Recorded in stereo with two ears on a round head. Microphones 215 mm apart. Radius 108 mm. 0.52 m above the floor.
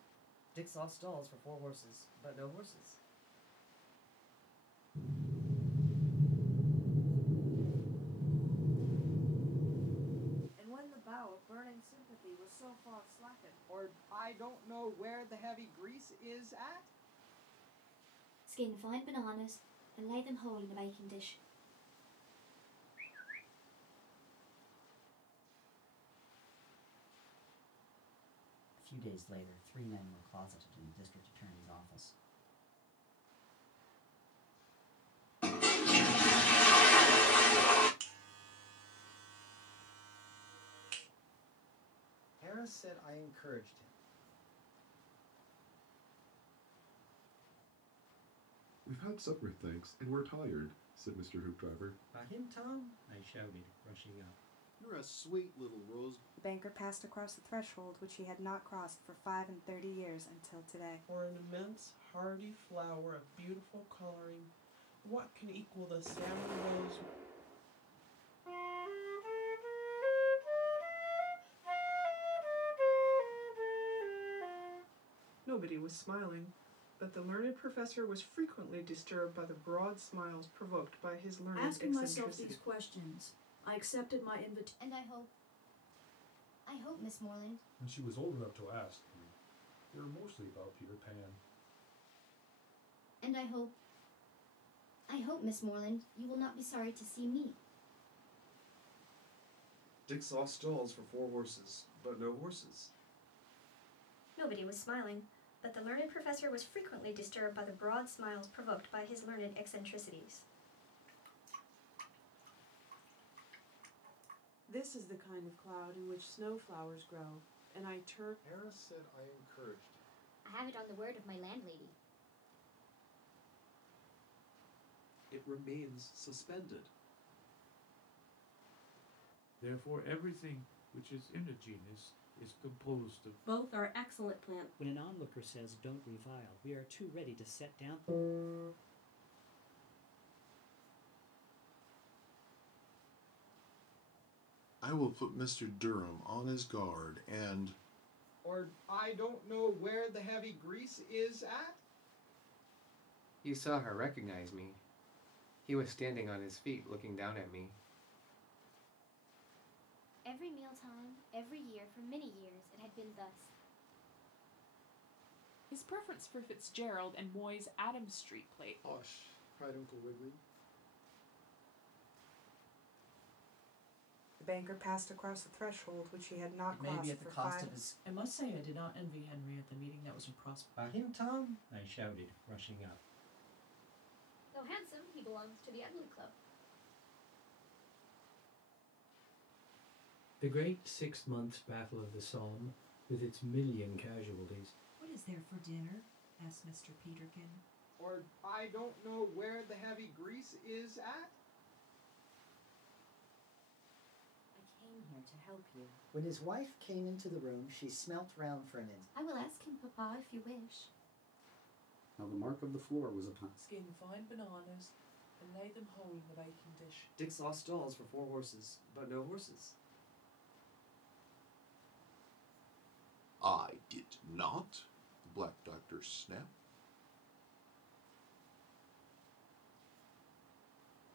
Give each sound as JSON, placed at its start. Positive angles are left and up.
{"t": 0.6, "sound": "a man speaking", "side_deg": 5, "distance_m": 2.0}
{"t": 5.0, "sound": "breathing", "side_deg": -20, "distance_m": 0.8}
{"t": 10.6, "sound": "a woman speaking", "side_deg": -10, "distance_m": 1.0}
{"t": 13.7, "sound": "a woman speaking", "side_deg": -10, "distance_m": 0.7}
{"t": 18.5, "sound": "a woman speaking", "side_deg": -30, "distance_m": 1.6}
{"t": 23.0, "sound": "a bird", "side_deg": 5, "distance_m": 1.7}
{"t": 28.8, "sound": "a man speaking", "side_deg": 20, "distance_m": 2.5}
{"t": 35.4, "sound": "a toilet flushing", "side_deg": 5, "distance_m": 1.3}
{"t": 38.0, "sound": "a buzzer", "side_deg": -65, "distance_m": 0.8}
{"t": 42.4, "sound": "a man speaking", "side_deg": 15, "distance_m": 2.5}
{"t": 48.9, "sound": "a man speaking", "side_deg": -50, "distance_m": 1.3}
{"t": 52.1, "sound": "a man speaking", "side_deg": -50, "distance_m": 1.8}
{"t": 54.8, "sound": "a man speaking", "side_deg": 20, "distance_m": 1.0}
{"t": 56.4, "sound": "a woman speaking", "side_deg": 15, "distance_m": 0.7}
{"t": 61.1, "sound": "a woman speaking", "side_deg": -30, "distance_m": 2.5}
{"t": 66.0, "sound": "an explosion", "side_deg": -10, "distance_m": 0.8}
{"t": 68.5, "sound": "a flute", "side_deg": -5, "distance_m": 0.8}
{"t": 75.5, "sound": "a woman speaking", "side_deg": -45, "distance_m": 1.9}
{"t": 81.5, "sound": "a woman speaking", "side_deg": 50, "distance_m": 1.6}
{"t": 84.8, "sound": "a woman speaking", "side_deg": 15, "distance_m": 2.5}
{"t": 87.8, "sound": "a man speaking", "side_deg": 25, "distance_m": 2.5}
{"t": 93.2, "sound": "a woman speaking", "side_deg": 30, "distance_m": 2.0}
{"t": 100.1, "sound": "a man speaking", "side_deg": -25, "distance_m": 2.0}
{"t": 104.4, "sound": "a woman speaking", "side_deg": 60, "distance_m": 1.5}
{"t": 111.1, "sound": "a running tap", "side_deg": -35, "distance_m": 2.5}
{"t": 114.7, "sound": "a woman speaking", "side_deg": -10, "distance_m": 1.3}
{"t": 118.4, "sound": "a man speaking", "side_deg": 25, "distance_m": 1.5}
{"t": 120.5, "sound": "a woman speaking", "side_deg": -15, "distance_m": 1.2}
{"t": 125.3, "sound": "a man speaking", "side_deg": 40, "distance_m": 1.4}
{"t": 129.6, "sound": "a man speaking", "side_deg": 40, "distance_m": 1.4}
{"t": 133.5, "sound": "a woman speaking", "side_deg": 40, "distance_m": 1.3}
{"t": 134.8, "sound": "a man speaking", "side_deg": 30, "distance_m": 0.9}
{"t": 138.1, "sound": "a piano", "side_deg": -35, "distance_m": 3.0}
{"t": 144.8, "sound": "a man speaking", "side_deg": 15, "distance_m": 0.8}
{"t": 148.4, "sound": "a woman speaking", "side_deg": 30, "distance_m": 1.6}
{"t": 153.4, "sound": "a man speaking", "side_deg": 0, "distance_m": 1.1}
{"t": 160.2, "sound": "a woman speaking", "side_deg": 0, "distance_m": 1.3}
{"t": 165.7, "sound": "a woman speaking", "side_deg": 20, "distance_m": 0.8}
{"t": 168.8, "sound": "a man speaking", "side_deg": 35, "distance_m": 1.1}
{"t": 174.4, "sound": "a woman speaking", "side_deg": -10, "distance_m": 1.6}
{"t": 176.7, "sound": "a man speaking", "side_deg": -15, "distance_m": 2.5}
{"t": 178.1, "sound": "a woman speaking", "side_deg": 25, "distance_m": 2.5}
{"t": 180.8, "sound": "a man speaking", "side_deg": -30, "distance_m": 2.5}
{"t": 184.5, "sound": "a woman speaking", "side_deg": 20, "distance_m": 2.0}
{"t": 190.4, "sound": "a man speaking", "side_deg": 35, "distance_m": 1.6}
{"t": 195.0, "sound": "a woman speaking", "side_deg": -35, "distance_m": 3.0}
{"t": 198.0, "sound": "a woman speaking", "side_deg": 10, "distance_m": 1.3}
{"t": 204.6, "sound": "a woman speaking", "side_deg": -10, "distance_m": 2.0}
{"t": 206.1, "sound": "a man speaking", "side_deg": -15, "distance_m": 1.9}
{"t": 209.2, "sound": "a woman speaking", "side_deg": 20, "distance_m": 2.0}
{"t": 212.2, "sound": "a man speaking", "side_deg": -10, "distance_m": 1.1}
{"t": 213.6, "sound": "a woman speaking", "side_deg": 20, "distance_m": 2.5}
{"t": 217.2, "sound": "a man speaking", "side_deg": 35, "distance_m": 1.6}
{"t": 223.4, "sound": "a man speaking", "side_deg": -20, "distance_m": 0.7}